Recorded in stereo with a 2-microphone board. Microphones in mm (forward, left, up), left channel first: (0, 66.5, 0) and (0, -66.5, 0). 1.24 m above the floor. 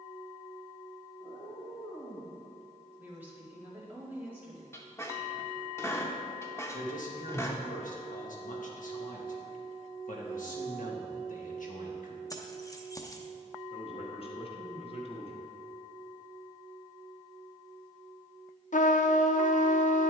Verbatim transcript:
We were speaking of it only yesterday. Their disappearance at first caused much disquietude, but it was soon known they had joined Kurt. That was my first question, as I told you.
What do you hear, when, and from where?
1.2 s a cat meowing: 50° left (ahead or behind), 3 m; by 2.3 s 70° left (ahead or behind), 2.5 m
3.0 s a woman speaking: 15° right (ahead or behind), 2.5 m
4.7 s a squeak: 20° left (ahead or behind), 0.8 m
6.7 s a man speaking: 80° left, 1.6 m
12.3 s keys jangling: 25° left (ahead or behind), 0.7 m
13.7 s a man speaking: 45° left (ahead or behind), 1.4 m
18.7 s a trumpet: 70° left (ahead or behind), 0.6 m